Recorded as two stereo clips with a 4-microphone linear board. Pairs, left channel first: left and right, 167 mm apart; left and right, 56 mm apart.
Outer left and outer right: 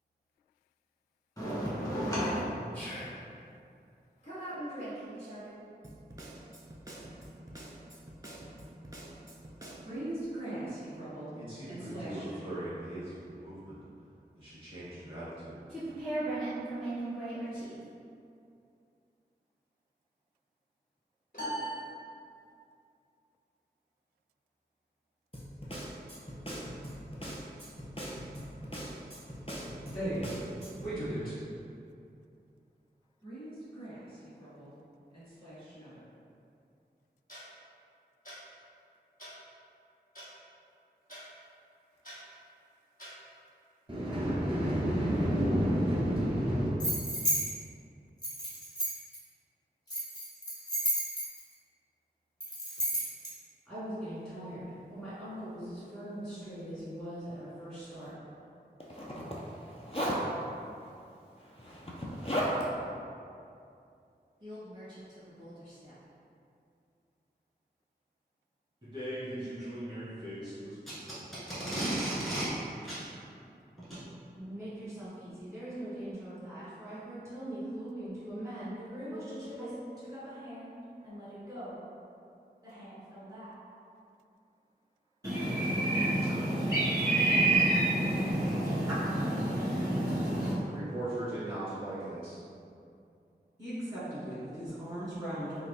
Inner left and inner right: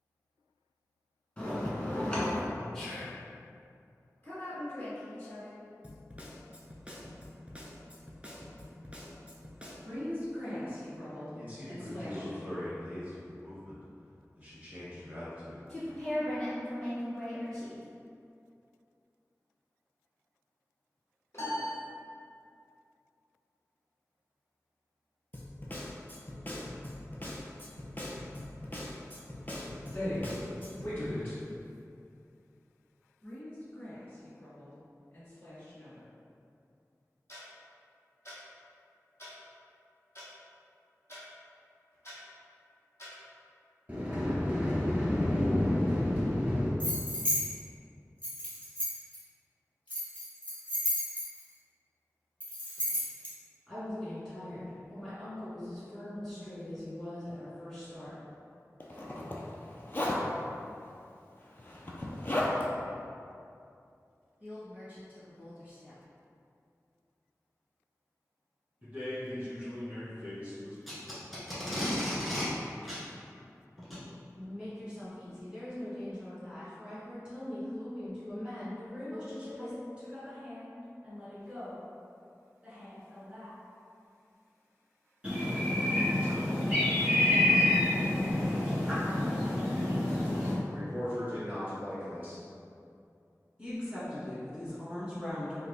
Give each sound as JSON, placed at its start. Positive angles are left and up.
{"t": 1.4, "sound": "a bell", "side_deg": 20, "distance_m": 0.9}
{"t": 2.7, "sound": "whispering", "side_deg": 10, "distance_m": 1.6}
{"t": 4.2, "sound": "a woman speaking", "side_deg": 40, "distance_m": 1.9}
{"t": 5.8, "sound": "a snare drum", "side_deg": -20, "distance_m": 0.5}
{"t": 9.8, "sound": "a woman speaking", "side_deg": -35, "distance_m": 1.7}
{"t": 11.3, "sound": "a man speaking", "side_deg": -30, "distance_m": 1.5}
{"t": 15.7, "sound": "a woman speaking", "side_deg": 0, "distance_m": 1.8}
{"t": 21.3, "sound": "a piano", "side_deg": 55, "distance_m": 1.3}
{"t": 25.3, "sound": "a snare drum", "side_deg": 35, "distance_m": 0.6}
{"t": 29.9, "sound": "a man speaking", "side_deg": 30, "distance_m": 1.5}
{"t": 33.2, "sound": "a woman speaking", "side_deg": 30, "distance_m": 1.7}
{"t": 37.3, "sound": "ticking", "side_deg": 50, "distance_m": 1.1}
{"t": 43.9, "sound": "a sliding door", "side_deg": -30, "distance_m": 0.8}
{"t": 46.8, "sound": "keys jangling", "side_deg": 25, "distance_m": 1.1}
{"t": 53.7, "sound": "a woman speaking", "side_deg": 5, "distance_m": 1.8}
{"t": 58.8, "sound": "a zipper", "side_deg": 35, "distance_m": 0.5}
{"t": 64.4, "sound": "a woman speaking", "side_deg": -25, "distance_m": 1.6}
{"t": 68.8, "sound": "a man speaking", "side_deg": -25, "distance_m": 1.2}
{"t": 70.9, "sound": "tape being pulled", "side_deg": 0, "distance_m": 1.1}
{"t": 74.3, "sound": "a woman speaking", "side_deg": -15, "distance_m": 1.4}
{"t": 78.7, "sound": "a woman speaking", "side_deg": -20, "distance_m": 1.3}
{"t": 85.2, "sound": "a bird", "side_deg": -20, "distance_m": 1.7}
{"t": 90.6, "sound": "a man speaking", "side_deg": -35, "distance_m": 1.9}
{"t": 93.6, "sound": "a woman speaking", "side_deg": -20, "distance_m": 1.2}